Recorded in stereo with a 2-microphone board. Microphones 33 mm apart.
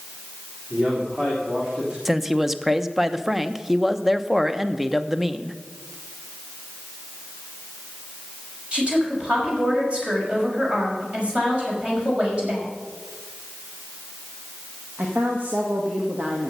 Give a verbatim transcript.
The young pike walked it. Since he was praised by the frank, he was therefore envied of the mean. She took her poppy-bordered skirt over her arm and smiled her thankful way to bed. I found several beautiful diamonds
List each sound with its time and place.
0.7 s a man speaking: 20° right (ahead or behind), 3 m; by 1.9 s 40° right (ahead or behind), 2.5 m
2.0 s a man speaking: 10° right (ahead or behind), 0.7 m
8.7 s a woman speaking: 35° right (ahead or behind), 5 m
15.0 s a woman speaking: 55° right (ahead or behind), 1.8 m